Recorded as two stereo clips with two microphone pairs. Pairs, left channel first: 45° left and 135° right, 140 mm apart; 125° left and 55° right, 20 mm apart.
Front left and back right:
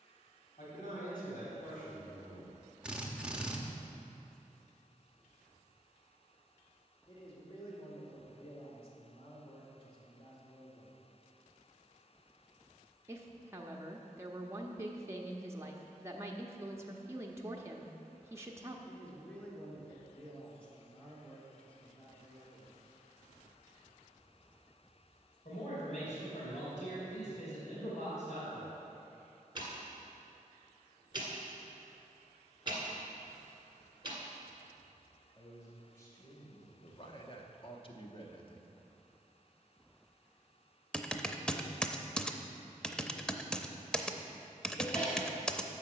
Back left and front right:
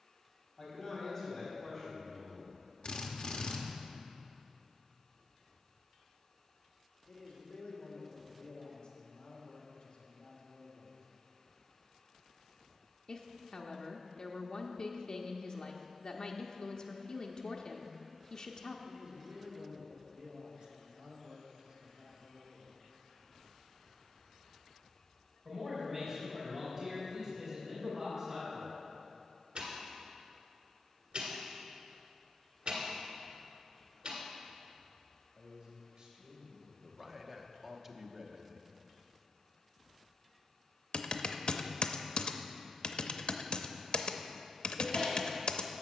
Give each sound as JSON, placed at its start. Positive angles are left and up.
{"t": 0.6, "sound": "a man speaking", "azimuth_deg": 45, "distance_m": 4.0}
{"t": 2.8, "sound": "a drill", "azimuth_deg": 145, "distance_m": 1.0}
{"t": 7.1, "sound": "a man speaking", "azimuth_deg": 90, "distance_m": 2.5}
{"t": 13.1, "sound": "a woman speaking", "azimuth_deg": 165, "distance_m": 0.7}
{"t": 18.9, "sound": "a man speaking", "azimuth_deg": -35, "distance_m": 2.0}
{"t": 25.4, "sound": "a man speaking", "azimuth_deg": 15, "distance_m": 3.0}
{"t": 29.6, "sound": "a pop", "azimuth_deg": -80, "distance_m": 1.8}
{"t": 35.4, "sound": "a man speaking", "azimuth_deg": -20, "distance_m": 2.5}
{"t": 36.8, "sound": "a man speaking", "azimuth_deg": 10, "distance_m": 1.0}
{"t": 40.9, "sound": "typing on a keyboard", "azimuth_deg": 130, "distance_m": 0.6}
{"t": 44.8, "sound": "a sneeze", "azimuth_deg": 65, "distance_m": 2.5}